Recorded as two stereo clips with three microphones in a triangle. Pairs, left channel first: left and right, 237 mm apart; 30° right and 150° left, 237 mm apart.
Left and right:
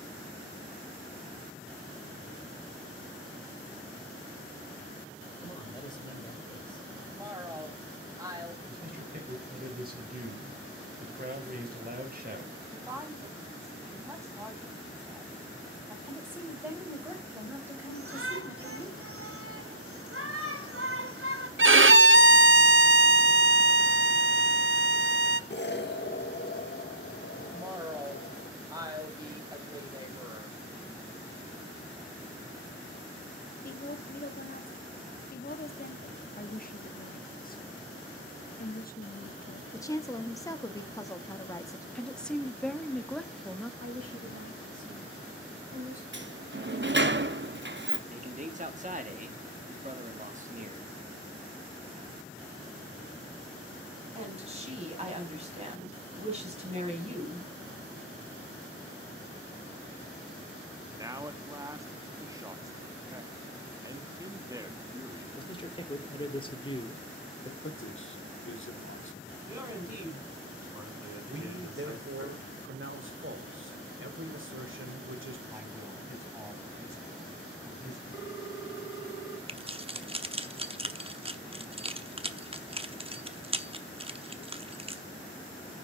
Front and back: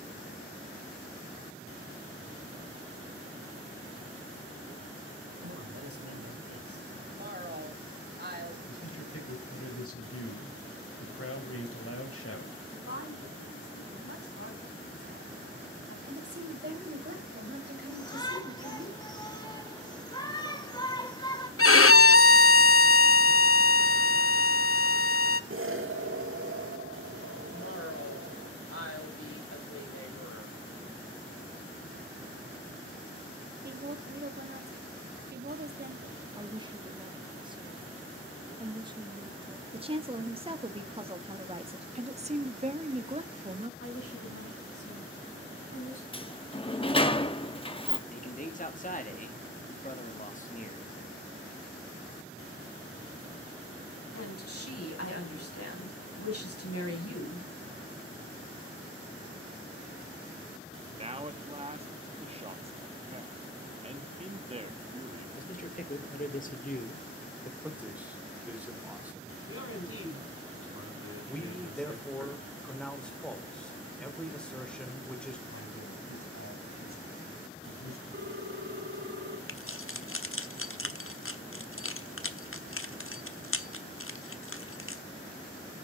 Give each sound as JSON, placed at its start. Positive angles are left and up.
{"t": 5.4, "sound": "a man speaking", "azimuth_deg": 160, "distance_m": 2.0}
{"t": 7.1, "sound": "a woman speaking", "azimuth_deg": -165, "distance_m": 4.0}
{"t": 8.7, "sound": "a man speaking", "azimuth_deg": -40, "distance_m": 4.0}
{"t": 12.7, "sound": "a woman speaking", "azimuth_deg": -15, "distance_m": 3.5}
{"t": 16.1, "sound": "a woman speaking", "azimuth_deg": -170, "distance_m": 4.0}
{"t": 17.9, "sound": "a shout", "azimuth_deg": -100, "distance_m": 1.9}
{"t": 21.6, "sound": "a violin", "azimuth_deg": -55, "distance_m": 0.5}
{"t": 25.5, "sound": "an explosion", "azimuth_deg": 125, "distance_m": 0.8}
{"t": 27.5, "sound": "a woman speaking", "azimuth_deg": -15, "distance_m": 3.5}
{"t": 33.6, "sound": "a woman speaking", "azimuth_deg": 125, "distance_m": 1.4}
{"t": 36.4, "sound": "a woman speaking", "azimuth_deg": 95, "distance_m": 1.1}
{"t": 39.7, "sound": "a woman speaking", "azimuth_deg": 145, "distance_m": 1.0}
{"t": 42.0, "sound": "a woman speaking", "azimuth_deg": 170, "distance_m": 0.8}
{"t": 43.8, "sound": "a woman speaking", "azimuth_deg": -60, "distance_m": 6.0}
{"t": 46.1, "sound": "a sliding door", "azimuth_deg": -90, "distance_m": 0.8}
{"t": 48.1, "sound": "a man speaking", "azimuth_deg": -60, "distance_m": 1.5}
{"t": 54.1, "sound": "a woman speaking", "azimuth_deg": -25, "distance_m": 4.0}
{"t": 61.0, "sound": "a man speaking", "azimuth_deg": -160, "distance_m": 0.8}
{"t": 65.4, "sound": "a man speaking", "azimuth_deg": 20, "distance_m": 1.4}
{"t": 67.6, "sound": "a man speaking", "azimuth_deg": 70, "distance_m": 1.7}
{"t": 69.5, "sound": "a man speaking", "azimuth_deg": -15, "distance_m": 5.0}
{"t": 71.3, "sound": "a man speaking", "azimuth_deg": -115, "distance_m": 2.0}
{"t": 75.5, "sound": "a man speaking", "azimuth_deg": -10, "distance_m": 5.0}
{"t": 78.1, "sound": "a ringtone", "azimuth_deg": 120, "distance_m": 3.0}
{"t": 79.5, "sound": "keys jangling", "azimuth_deg": -25, "distance_m": 0.9}